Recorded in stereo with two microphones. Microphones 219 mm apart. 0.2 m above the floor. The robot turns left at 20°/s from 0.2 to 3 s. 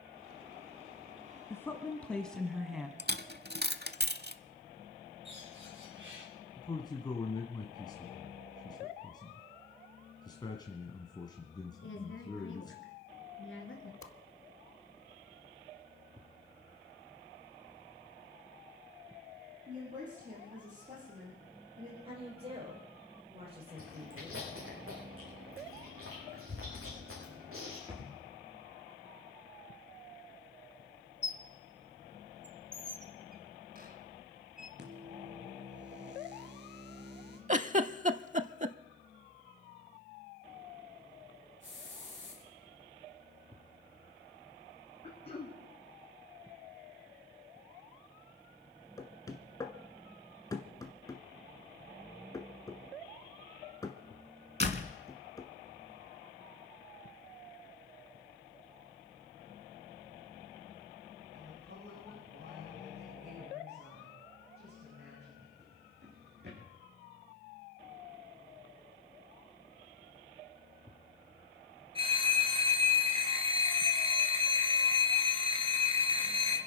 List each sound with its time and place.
1.5 s a woman speaking: 10° left (ahead or behind), 1.3 m; by 2.9 s 5° right (ahead or behind), 1.3 m
3.0 s a dropped coin: 50° right (ahead or behind), 0.6 m
5.2 s a bird: 65° right (ahead or behind), 4.5 m
6.6 s a man speaking: 20° left (ahead or behind), 1.6 m
11.8 s a woman speaking: 65° left (ahead or behind), 3.5 m
14.0 s a whoosh: 80° left, 0.9 m
19.7 s a woman speaking: 35° right (ahead or behind), 6 m
22.1 s a woman speaking: 25° right (ahead or behind), 9.5 m
23.8 s chewing: 75° right (ahead or behind), 8 m
27.9 s a thud: 20° right (ahead or behind), 8 m
31.2 s a squeak: 45° right (ahead or behind), 1.4 m
34.8 s a microwave: 55° right (ahead or behind), 3 m
37.5 s a giggle: 35° right (ahead or behind), 0.5 m
41.6 s a hiss: 60° right (ahead or behind), 6.5 m
45.0 s throat clearing: 25° left (ahead or behind), 3 m
49.0 s knocking: 15° left (ahead or behind), 1.5 m
54.6 s a door slam: 50° right (ahead or behind), 1.7 m
61.3 s a woman speaking: 85° right, 10 m
65.6 s a drawer: 50° right (ahead or behind), 6.5 m
72.0 s a phone ringing: 25° right (ahead or behind), 2.5 m